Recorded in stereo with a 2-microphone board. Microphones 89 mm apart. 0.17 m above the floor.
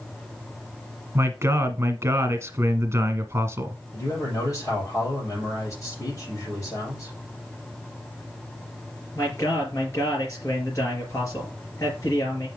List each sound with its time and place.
1.1 s a man speaking: 30° right (ahead or behind), 1.2 m
3.9 s a man speaking: 40° left (ahead or behind), 4.5 m
9.2 s a man speaking: 35° left (ahead or behind), 3.5 m